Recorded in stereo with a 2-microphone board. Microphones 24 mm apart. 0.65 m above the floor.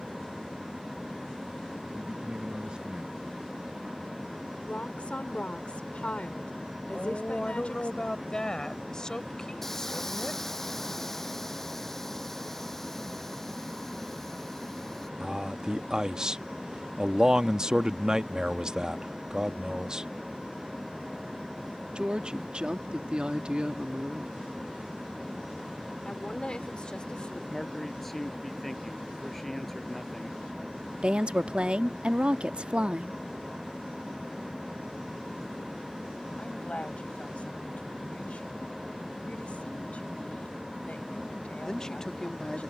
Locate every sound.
1.9 s a man speaking: 40° right (ahead or behind)
4.7 s a woman speaking: 55° left (ahead or behind)
6.9 s a woman speaking: 25° left (ahead or behind)
9.6 s a hiss: 15° left (ahead or behind)
15.2 s a man speaking: 30° right (ahead or behind)
21.9 s a woman speaking: 40° right (ahead or behind)
26.1 s a woman speaking: 35° left (ahead or behind)
27.5 s a man speaking: 10° left (ahead or behind)
31.0 s a woman speaking: 45° right (ahead or behind)
36.4 s a woman speaking: 60° left (ahead or behind)
41.6 s a man speaking: 25° left (ahead or behind)